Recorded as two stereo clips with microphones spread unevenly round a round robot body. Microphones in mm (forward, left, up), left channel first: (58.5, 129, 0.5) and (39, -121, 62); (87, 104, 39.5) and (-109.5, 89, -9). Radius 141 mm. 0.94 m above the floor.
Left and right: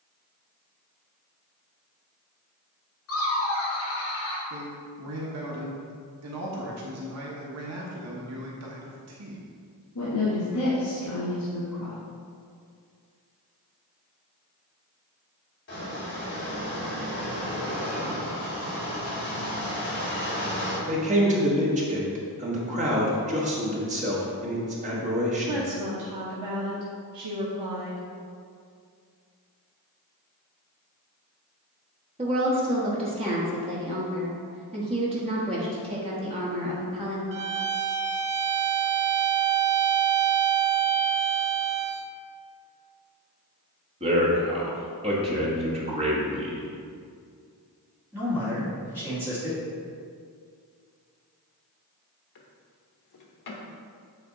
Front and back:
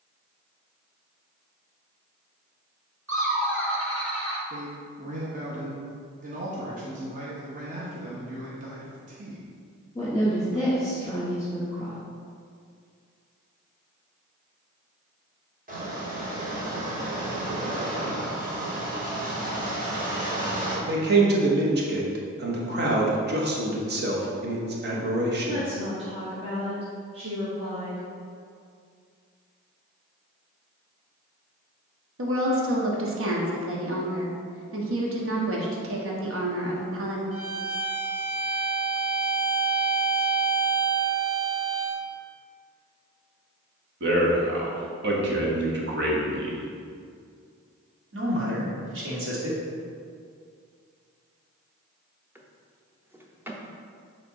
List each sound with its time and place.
3.1 s laughter: 85° left, 2.5 m; by 4.4 s 95° left, 3.5 m
4.5 s a man speaking: 130° right, 1.0 m
9.9 s a woman speaking: 80° left, 2 m
15.7 s a squeak: 135° left, 2.5 m
20.9 s a man speaking: 165° right, 1.1 m
25.5 s a woman speaking: 115° right, 0.9 m
32.2 s a woman speaking: 165° right, 1.3 m
37.3 s a violin: 55° right, 0.8 m
44.0 s a man speaking: 170° right, 1.4 m
48.1 s a man speaking: straight behind, 2 m
52.4 s a drawer: 100° left, 1.0 m